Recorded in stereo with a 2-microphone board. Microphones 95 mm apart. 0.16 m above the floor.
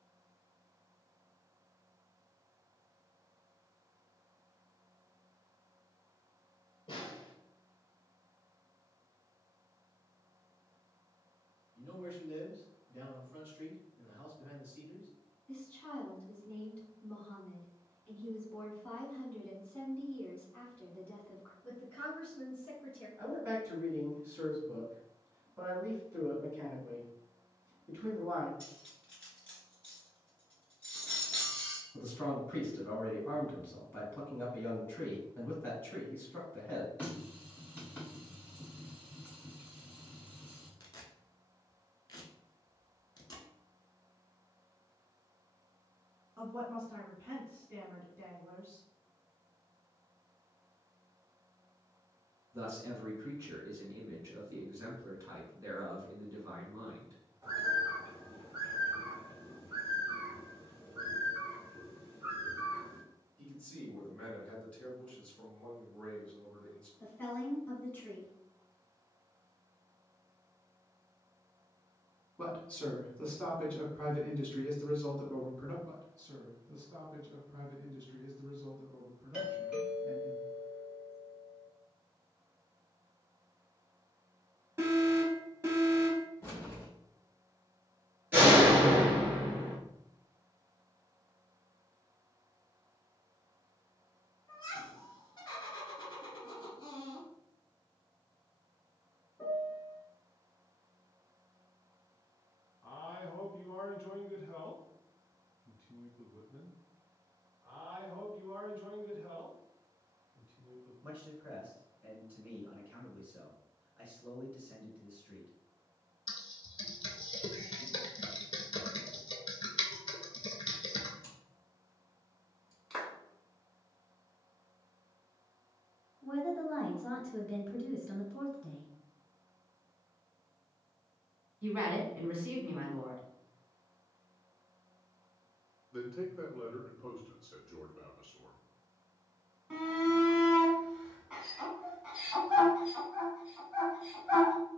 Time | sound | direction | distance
6.9 | a snare drum | 55° left (ahead or behind) | 0.9 m
11.8 | a man speaking | 20° right (ahead or behind) | 1.5 m
15.5 | a woman speaking | 15° left (ahead or behind) | 1.2 m
21.6 | a woman speaking | 15° left (ahead or behind) | 1.5 m
23.2 | a man speaking | 20° right (ahead or behind) | 1.2 m
28.6 | cutlery clinking | 10° left (ahead or behind) | 1.3 m
31.9 | a man speaking | 20° left (ahead or behind) | 1.3 m
37.0 | a running tap | 15° left (ahead or behind) | 2.0 m
40.8 | tearing paper | 45° left (ahead or behind) | 0.6 m
46.4 | a woman speaking | 25° right (ahead or behind) | 1.7 m
52.5 | a man speaking | 35° right (ahead or behind) | 1.4 m
57.4 | a bird | 25° right (ahead or behind) | 1.8 m
63.4 | a man speaking | 15° left (ahead or behind) | 1.6 m
67.0 | a woman speaking | 20° left (ahead or behind) | 1.0 m
72.4 | a man speaking | 15° left (ahead or behind) | 1.1 m
75.8 | a man speaking | 35° right (ahead or behind) | 1.9 m
79.3 | a doorbell | 10° right (ahead or behind) | 1.7 m
84.8 | an alarm | 25° right (ahead or behind) | 0.9 m
86.4 | keys jangling | 25° left (ahead or behind) | 1.3 m
88.3 | a door slam | 20° right (ahead or behind) | 1.5 m
94.5 | laughter | 45° left (ahead or behind) | 1.8 m
99.4 | a piano | 25° left (ahead or behind) | 1.3 m
102.8 | a man speaking | 20° left (ahead or behind) | 1.2 m
107.6 | a man speaking | 15° right (ahead or behind) | 1.8 m
111.0 | a man speaking | 15° right (ahead or behind) | 1.9 m
116.3 | typing on a keyboard | 60° left (ahead or behind) | 0.5 m
121.2 | scissors | 35° left (ahead or behind) | 1.6 m
122.9 | a clap | 5° left (ahead or behind) | 0.9 m
126.2 | a woman speaking | 10° left (ahead or behind) | 1.4 m
131.6 | a woman speaking | 20° right (ahead or behind) | 1.0 m
135.9 | a man speaking | 5° right (ahead or behind) | 1.5 m
139.7 | a shout | 10° right (ahead or behind) | 1.2 m